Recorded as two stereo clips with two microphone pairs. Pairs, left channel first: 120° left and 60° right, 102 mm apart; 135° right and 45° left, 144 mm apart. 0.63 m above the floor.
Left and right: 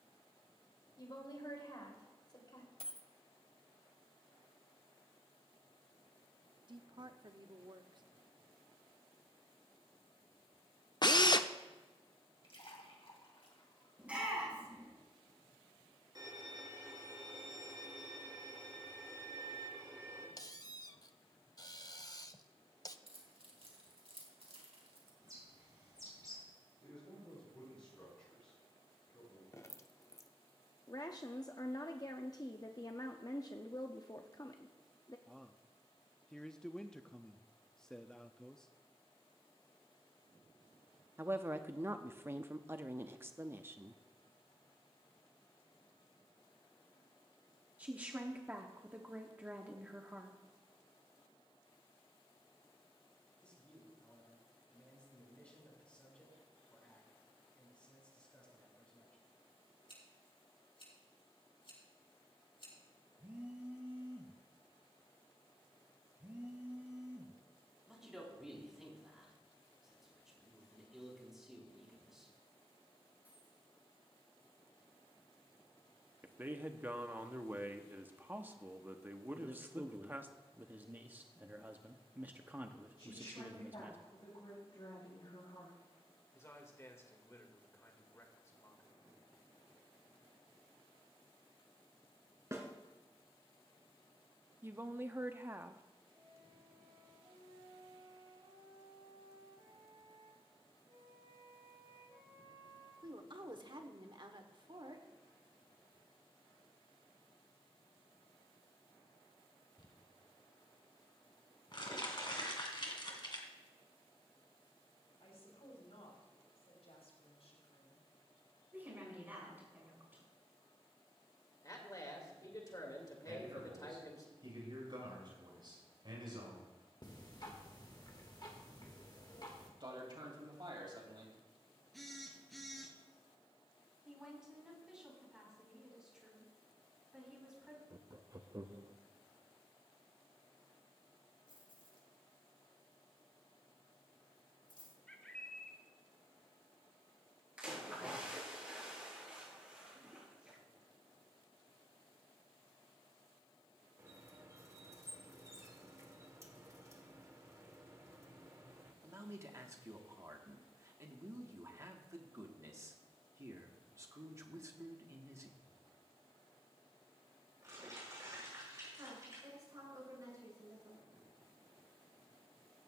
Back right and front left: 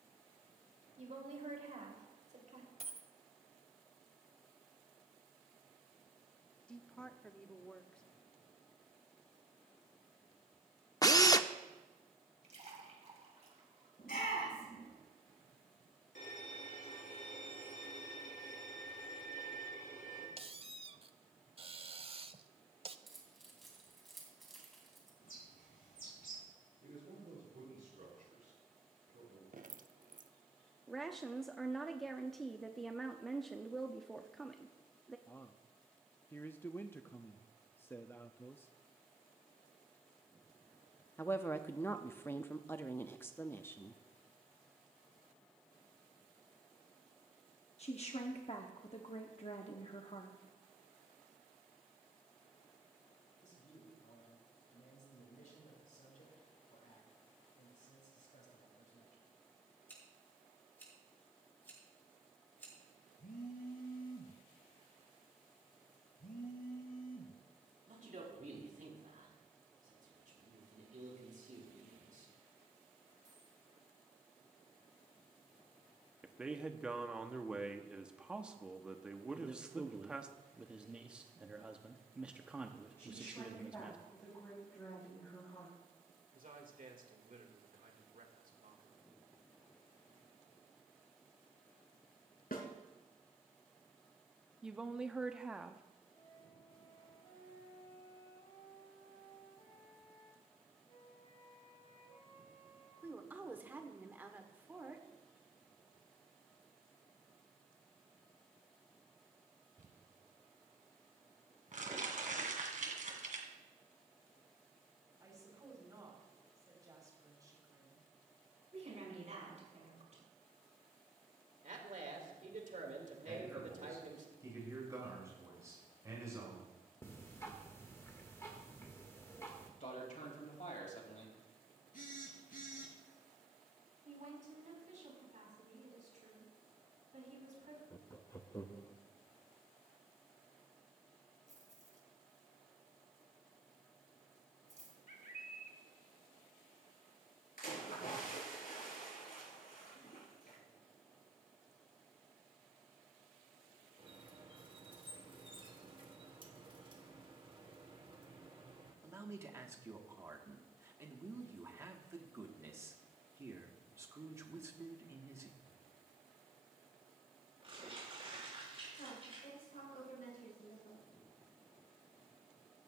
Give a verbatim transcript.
You've only heard half. It's okay. Depart from evil works. Rations are not a guarantee that the amount mentioned will be forthcoming. They ah, here is the winter coming, said Athos. However, I could not refrain from uttering an exclamation. She shrank back with a great dread in her heart. This view, however, demands the omission of the subject or act, and since discussed that as much. But you don't really think that, said Richmond with an ill-concealed ease. If they had gone on their way, it is possible that they would have slipped past with his niece and her husband, Mister Conduit, who succeeded in his mantle. With a great dread in her heart. His eyes danced and glittered with a kind of reckless mockery. You've only heard half. We were always having them out at the fort. I suppose not, said Jasper in chagrin. We can remedy that, At last, he determined to pay for the tidings. He could hear Gunnar's voice, and his own. Daughter turned from the fire suddenly. He went in an official capacity, it is true, but he was present. Allow me to ask your pardon, and will you have the goodness? Here, Scrooge whispered in his ear. Oh, let's talk over matters a little.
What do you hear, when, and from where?
1.0 s a woman speaking: 75° left, 3 m
2.8 s a dropped coin: 95° left, 0.9 m
6.7 s a woman speaking: 55° right, 0.8 m
11.0 s a drill: 165° left, 0.5 m
12.4 s a splash: 90° left, 2.5 m
14.0 s a shout: 140° right, 6.5 m
16.1 s a violin: 110° right, 4 m
20.4 s a squeak: 80° left, 0.5 m
23.1 s keys jangling: 45° right, 3 m
25.2 s a bird: 115° right, 5.5 m
26.8 s a man speaking: 40° left, 7 m
29.5 s dripping: 60° left, 0.7 m
30.9 s a woman speaking: 140° left, 0.7 m
35.3 s a man speaking: 160° right, 0.6 m
41.2 s a woman speaking: 80° right, 0.5 m
47.8 s a woman speaking: 130° right, 1.0 m
53.4 s a man speaking: 165° right, 6 m
59.9 s scissors: 150° left, 6 m
63.2 s a phone buzzing: 135° right, 2 m
67.9 s a man speaking: 25° left, 5 m
73.2 s a dropped coin: 10° left, 5 m
76.2 s a man speaking: 30° right, 0.9 m
79.3 s a man speaking: 25° right, 0.8 m
83.0 s a woman speaking: 155° left, 4 m
86.3 s a man speaking: 55° left, 2 m
92.5 s a snare drum: 125° right, 2.0 m
94.6 s a woman speaking: 35° right, 0.7 m
96.1 s a flute: 85° right, 6.5 m
103.0 s a woman speaking: 30° right, 1.4 m
109.8 s crumpling: 75° left, 2 m
115.2 s a woman speaking: 110° left, 5.5 m
118.7 s a woman speaking: 10° left, 6.5 m
121.6 s a man speaking: 65° left, 2.5 m
123.3 s a man speaking: 20° right, 6.5 m
127.0 s ticking: 160° left, 2 m
129.8 s a man speaking: 105° right, 3 m
131.9 s a phone buzzing: 155° right, 3.5 m
134.0 s a woman speaking: 20° left, 5 m
137.9 s laughter: 80° right, 0.7 m
141.5 s keys jangling: 80° left, 2.5 m
145.1 s a bird: 165° right, 1.5 m
147.6 s a splash: 140° right, 5 m
154.0 s a squeak: 5° right, 1.5 m
159.0 s a man speaking: 15° right, 1.4 m
165.6 s crumpling: 5° right, 7.5 m
169.0 s a woman speaking: 115° right, 7.5 m